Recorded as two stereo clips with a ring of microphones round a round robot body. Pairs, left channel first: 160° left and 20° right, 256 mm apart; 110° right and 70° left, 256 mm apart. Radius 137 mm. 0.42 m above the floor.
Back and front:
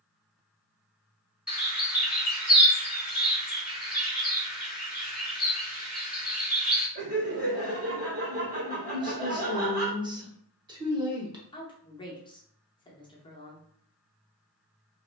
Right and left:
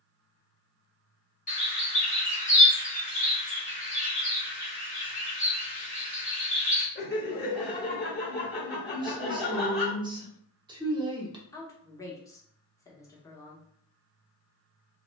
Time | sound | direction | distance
1.5 | a bird | 105° right | 1.5 m
7.0 | laughter | 70° right | 1.5 m
8.9 | a woman speaking | 25° left | 0.8 m
11.5 | a woman speaking | 170° right | 0.7 m